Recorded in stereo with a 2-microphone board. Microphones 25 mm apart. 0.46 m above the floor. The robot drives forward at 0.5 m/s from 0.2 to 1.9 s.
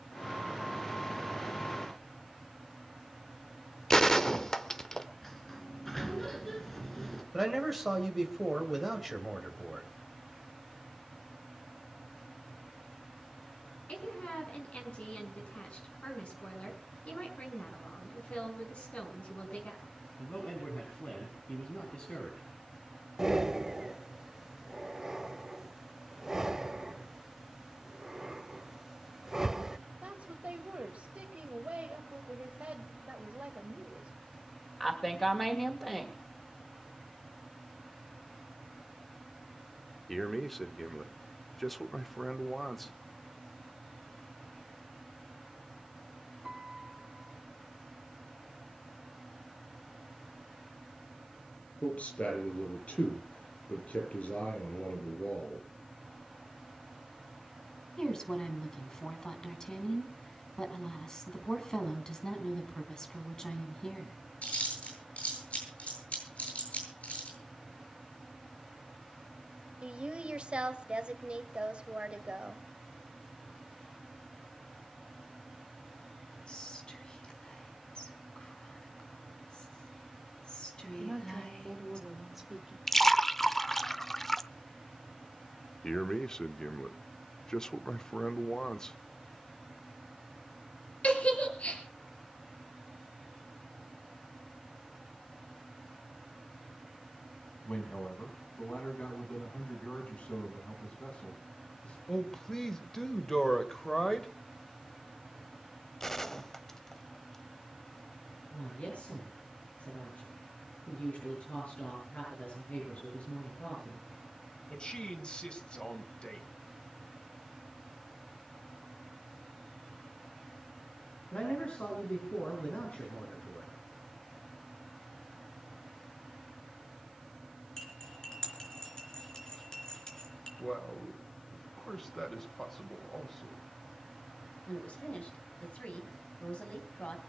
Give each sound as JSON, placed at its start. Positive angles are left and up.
{"t": 3.9, "sound": "a gunshot", "side_deg": 25, "distance_m": 1.1}
{"t": 5.2, "sound": "a sliding door", "side_deg": 15, "distance_m": 2.5}
{"t": 7.3, "sound": "a man speaking", "side_deg": 0, "distance_m": 3.0}
{"t": 13.9, "sound": "a woman speaking", "side_deg": 65, "distance_m": 6.0}
{"t": 20.2, "sound": "a man speaking", "side_deg": 50, "distance_m": 5.0}
{"t": 23.2, "sound": "breathing", "side_deg": -20, "distance_m": 0.8}
{"t": 30.0, "sound": "a woman speaking", "side_deg": -65, "distance_m": 1.9}
{"t": 34.8, "sound": "a woman speaking", "side_deg": 10, "distance_m": 2.0}
{"t": 40.1, "sound": "a man speaking", "side_deg": 5, "distance_m": 1.1}
{"t": 46.4, "sound": "a piano", "side_deg": -30, "distance_m": 4.0}
{"t": 51.8, "sound": "a man speaking", "side_deg": 65, "distance_m": 9.5}
{"t": 58.0, "sound": "a woman speaking", "side_deg": 30, "distance_m": 3.5}
{"t": 64.4, "sound": "chewing", "side_deg": 70, "distance_m": 8.5}
{"t": 69.8, "sound": "a woman speaking", "side_deg": -50, "distance_m": 1.7}
{"t": 76.5, "sound": "whispering", "side_deg": 40, "distance_m": 3.5}
{"t": 81.0, "sound": "a woman speaking", "side_deg": -5, "distance_m": 1.6}
{"t": 82.9, "sound": "a splash", "side_deg": 10, "distance_m": 0.6}
{"t": 85.8, "sound": "a man speaking", "side_deg": 25, "distance_m": 0.7}
{"t": 91.0, "sound": "a giggle", "side_deg": 70, "distance_m": 3.0}
{"t": 97.7, "sound": "a man speaking", "side_deg": 65, "distance_m": 4.5}
{"t": 102.1, "sound": "a man speaking", "side_deg": 20, "distance_m": 2.0}
{"t": 106.0, "sound": "a gunshot", "side_deg": 20, "distance_m": 1.0}
{"t": 108.5, "sound": "a woman speaking", "side_deg": 80, "distance_m": 7.5}
{"t": 114.7, "sound": "a man speaking", "side_deg": 45, "distance_m": 2.5}
{"t": 121.3, "sound": "a man speaking", "side_deg": 75, "distance_m": 4.5}
{"t": 127.8, "sound": "cutlery clinking", "side_deg": 30, "distance_m": 4.0}
{"t": 130.6, "sound": "a man speaking", "side_deg": 15, "distance_m": 1.8}
{"t": 134.7, "sound": "a woman speaking", "side_deg": 65, "distance_m": 4.0}